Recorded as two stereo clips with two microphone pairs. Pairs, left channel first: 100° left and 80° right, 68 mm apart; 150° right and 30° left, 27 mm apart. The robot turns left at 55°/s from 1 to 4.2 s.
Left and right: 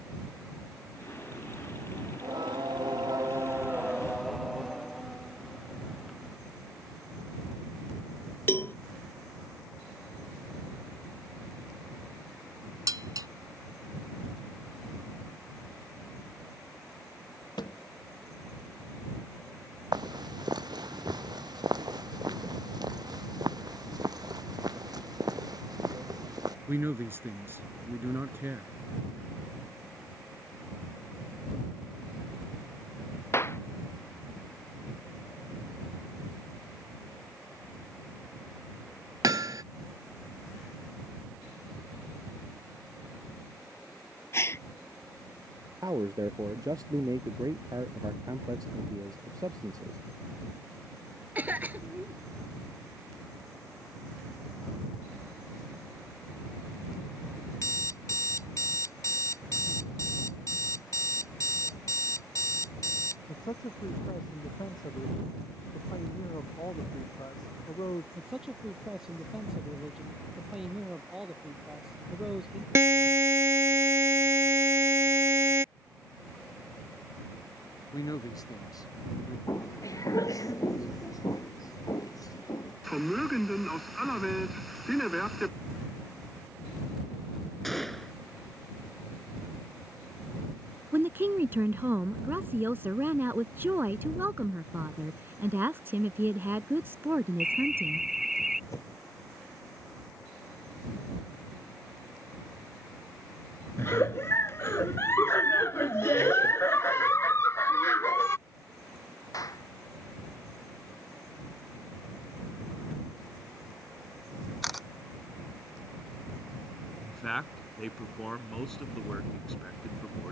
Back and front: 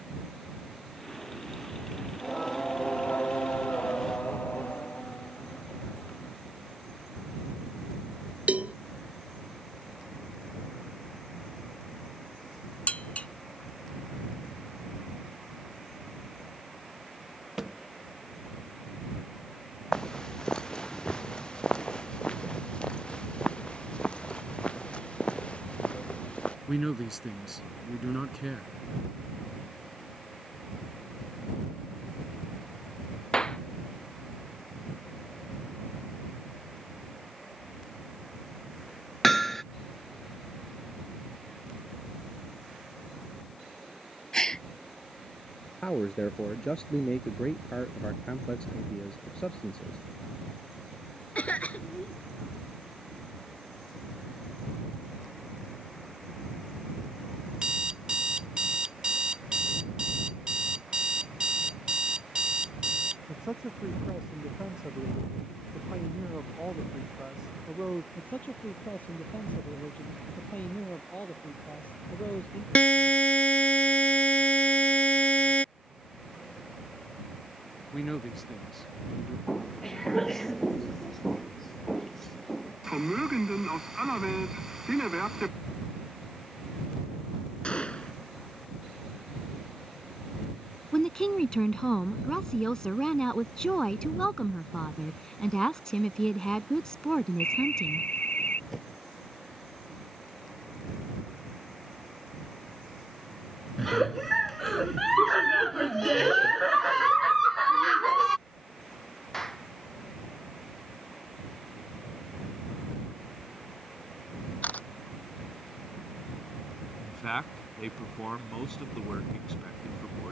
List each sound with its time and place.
2.1 s singing: 55° right; by 6.4 s 170° right
8.5 s a cowbell: 45° left
12.9 s dishes clattering: 115° right
17.6 s a thud: 105° left
19.9 s footsteps: 85° right; by 26.5 s 105° right
26.7 s a man speaking: 40° right
33.3 s a clap: 150° left
39.2 s hammering: 70° right
44.3 s a gasp: 145° left
45.8 s a man speaking: 90° right
51.4 s a cough: 140° right
57.5 s an alarm clock: 80° left
63.3 s a man speaking: 100° left
68.2 s a man speaking: 165° right
72.8 s a buzzer: 130° right
77.9 s a man speaking: 125° left
79.5 s footsteps: 140° left; by 82.7 s 130° left
82.8 s a man speaking: 15° left
87.6 s a gunshot: 175° right
90.9 s a woman speaking: 105° right
97.4 s an alarm: 165° right
98.7 s a whoosh: 135° left
103.8 s a giggle: 125° left
109.3 s a clap: 135° left
114.6 s a camera shutter: 170° right
117.0 s a man speaking: 165° left